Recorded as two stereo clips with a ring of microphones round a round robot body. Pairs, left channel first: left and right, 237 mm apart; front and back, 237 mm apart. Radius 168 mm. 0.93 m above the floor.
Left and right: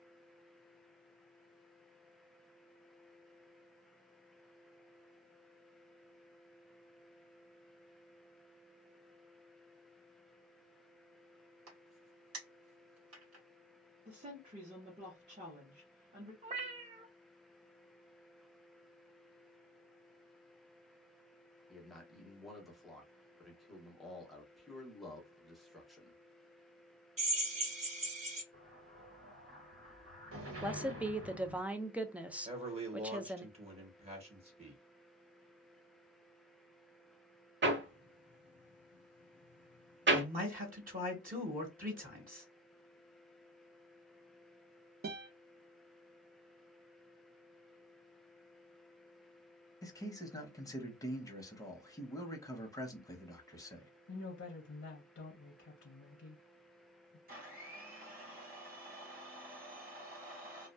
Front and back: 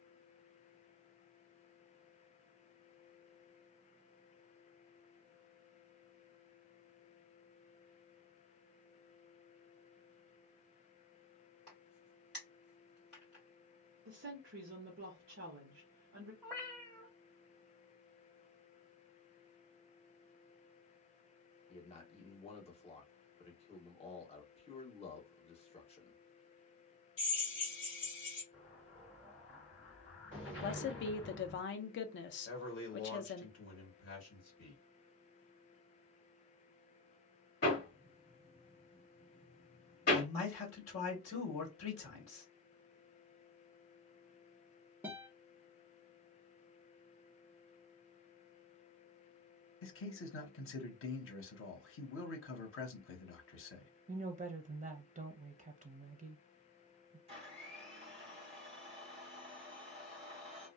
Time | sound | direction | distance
11.7 | a crack | 90° right | 1.4 m
14.1 | a woman speaking | 155° right | 0.7 m
16.4 | a cat meowing | 70° right | 0.5 m
21.7 | a man speaking | straight ahead | 0.9 m
27.2 | a drill | 35° right | 1.5 m
28.5 | an explosion | 100° right | 1.4 m
30.6 | a woman speaking | 5° right | 0.5 m
32.5 | a man speaking | 30° right | 1.3 m
37.6 | hammering | 55° right | 1.1 m
40.1 | a man speaking | 40° right | 1.3 m
45.0 | a guitar | 100° right | 0.6 m
49.8 | a man speaking | 15° left | 1.0 m
54.1 | a woman speaking | 125° left | 0.6 m
57.3 | a blender | 125° right | 0.8 m